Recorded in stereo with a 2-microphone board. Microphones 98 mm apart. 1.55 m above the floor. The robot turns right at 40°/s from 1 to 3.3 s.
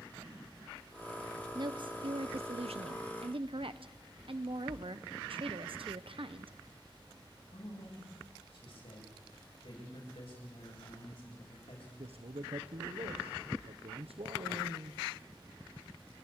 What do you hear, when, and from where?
1.6 s a woman speaking: 135° right, 0.6 m; by 6.6 s 65° right, 0.6 m
7.5 s a man speaking: 70° left (ahead or behind), 8 m
12.0 s a man speaking: 80° right, 0.9 m